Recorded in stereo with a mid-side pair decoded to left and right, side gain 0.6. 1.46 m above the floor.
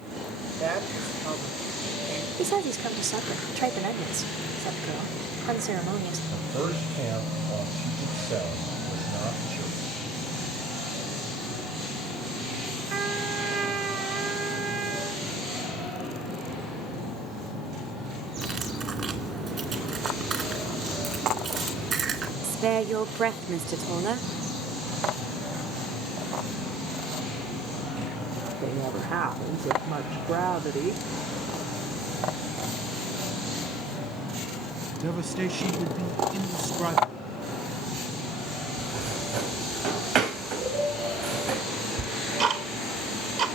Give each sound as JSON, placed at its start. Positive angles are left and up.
{"t": 0.6, "sound": "a woman speaking", "azimuth_deg": -70, "distance_m": 3.5}
{"t": 2.4, "sound": "a woman speaking", "azimuth_deg": -70, "distance_m": 1.4}
{"t": 6.3, "sound": "a man speaking", "azimuth_deg": -65, "distance_m": 3.0}
{"t": 12.9, "sound": "a trumpet", "azimuth_deg": -60, "distance_m": 1.7}
{"t": 18.4, "sound": "cutlery clinking", "azimuth_deg": -45, "distance_m": 2.5}
{"t": 22.4, "sound": "a woman speaking", "azimuth_deg": -55, "distance_m": 0.8}
{"t": 28.3, "sound": "a woman speaking", "azimuth_deg": -65, "distance_m": 1.2}
{"t": 34.9, "sound": "a man speaking", "azimuth_deg": -30, "distance_m": 1.0}
{"t": 38.8, "sound": "footsteps", "azimuth_deg": -65, "distance_m": 5.0}
{"t": 42.0, "sound": "ticking", "azimuth_deg": -65, "distance_m": 2.0}